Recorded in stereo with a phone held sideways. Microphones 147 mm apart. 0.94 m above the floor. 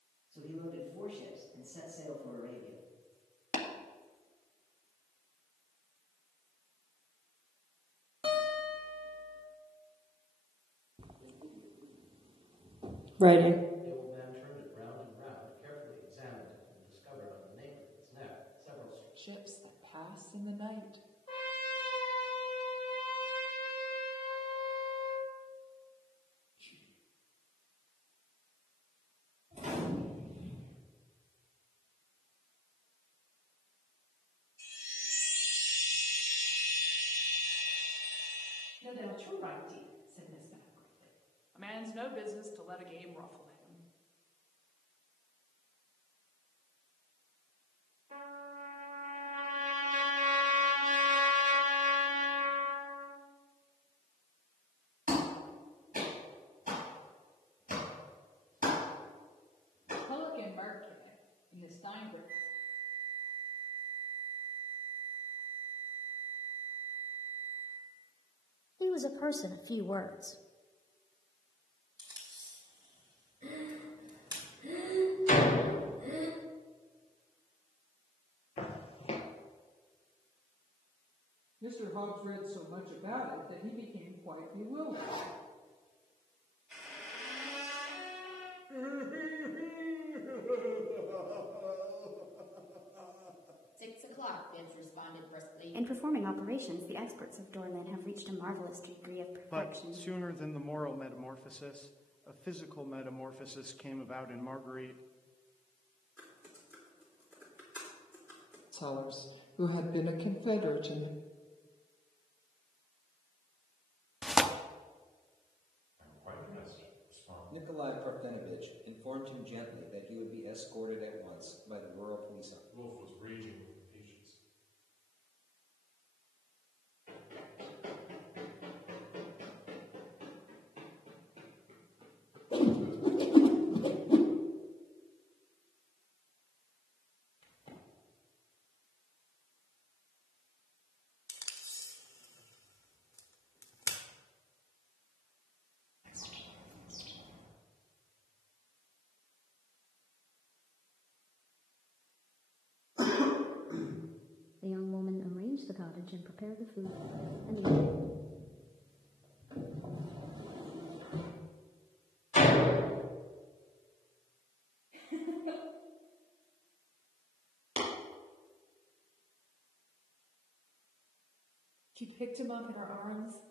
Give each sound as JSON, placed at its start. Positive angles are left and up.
{"t": 0.3, "sound": "a man speaking", "side_deg": -45, "distance_m": 5.0}
{"t": 3.5, "sound": "tapping", "side_deg": 65, "distance_m": 1.8}
{"t": 8.2, "sound": "a guitar", "side_deg": -40, "distance_m": 3.0}
{"t": 11.0, "sound": "writing", "side_deg": -40, "distance_m": 0.6}
{"t": 13.8, "sound": "a man speaking", "side_deg": -50, "distance_m": 5.5}
{"t": 19.2, "sound": "a woman speaking", "side_deg": -35, "distance_m": 1.2}
{"t": 21.3, "sound": "a trumpet", "side_deg": 40, "distance_m": 2.0}
{"t": 26.6, "sound": "whispering", "side_deg": 40, "distance_m": 0.6}
{"t": 29.5, "sound": "a gunshot", "side_deg": -60, "distance_m": 2.5}
{"t": 34.6, "sound": "a chime", "side_deg": 20, "distance_m": 3.0}
{"t": 38.8, "sound": "a woman speaking", "side_deg": -40, "distance_m": 5.0}
{"t": 41.5, "sound": "a woman speaking", "side_deg": 0, "distance_m": 1.6}
{"t": 48.1, "sound": "a trumpet", "side_deg": -70, "distance_m": 1.3}
{"t": 55.1, "sound": "a clap", "side_deg": -85, "distance_m": 5.0}
{"t": 60.1, "sound": "a woman speaking", "side_deg": 50, "distance_m": 1.5}
{"t": 62.3, "sound": "a flute", "side_deg": -10, "distance_m": 1.8}
{"t": 68.8, "sound": "a woman speaking", "side_deg": 25, "distance_m": 0.6}
{"t": 72.0, "sound": "tape being pulled", "side_deg": -30, "distance_m": 3.0}
{"t": 73.4, "sound": "breathing", "side_deg": -70, "distance_m": 2.5}
{"t": 75.3, "sound": "a door slam", "side_deg": 70, "distance_m": 1.3}
{"t": 78.6, "sound": "footsteps", "side_deg": 45, "distance_m": 1.4}
{"t": 81.6, "sound": "a woman speaking", "side_deg": -40, "distance_m": 1.3}
{"t": 84.9, "sound": "a zipper", "side_deg": 40, "distance_m": 2.0}
{"t": 86.7, "sound": "a squeak", "side_deg": -5, "distance_m": 2.5}
{"t": 88.7, "sound": "laughter", "side_deg": -15, "distance_m": 2.0}
{"t": 93.8, "sound": "a woman speaking", "side_deg": 70, "distance_m": 1.8}
{"t": 95.7, "sound": "a woman speaking", "side_deg": -15, "distance_m": 1.1}
{"t": 99.5, "sound": "a man speaking", "side_deg": 10, "distance_m": 0.6}
{"t": 106.2, "sound": "typing on a keyboard", "side_deg": -15, "distance_m": 3.0}
{"t": 108.7, "sound": "a woman speaking", "side_deg": 40, "distance_m": 0.9}
{"t": 114.2, "sound": "tearing paper", "side_deg": -5, "distance_m": 0.6}
{"t": 116.0, "sound": "a man speaking", "side_deg": -85, "distance_m": 4.5}
{"t": 117.5, "sound": "a man speaking", "side_deg": -50, "distance_m": 1.6}
{"t": 122.7, "sound": "a man speaking", "side_deg": -45, "distance_m": 4.0}
{"t": 127.1, "sound": "running footsteps", "side_deg": -80, "distance_m": 4.5}
{"t": 132.5, "sound": "a whoosh", "side_deg": 40, "distance_m": 1.1}
{"t": 137.4, "sound": "a crack", "side_deg": 40, "distance_m": 3.0}
{"t": 141.3, "sound": "tape being pulled", "side_deg": 20, "distance_m": 1.0}
{"t": 146.1, "sound": "a bird", "side_deg": -65, "distance_m": 1.5}
{"t": 153.0, "sound": "a cough", "side_deg": -30, "distance_m": 2.5}
{"t": 154.6, "sound": "a woman speaking", "side_deg": -10, "distance_m": 0.5}
{"t": 156.8, "sound": "a sliding door", "side_deg": -35, "distance_m": 1.5}
{"t": 162.3, "sound": "a door slam", "side_deg": 60, "distance_m": 1.5}
{"t": 164.9, "sound": "laughter", "side_deg": -75, "distance_m": 1.3}
{"t": 167.8, "sound": "tapping", "side_deg": -50, "distance_m": 3.5}
{"t": 172.0, "sound": "a woman speaking", "side_deg": -50, "distance_m": 1.4}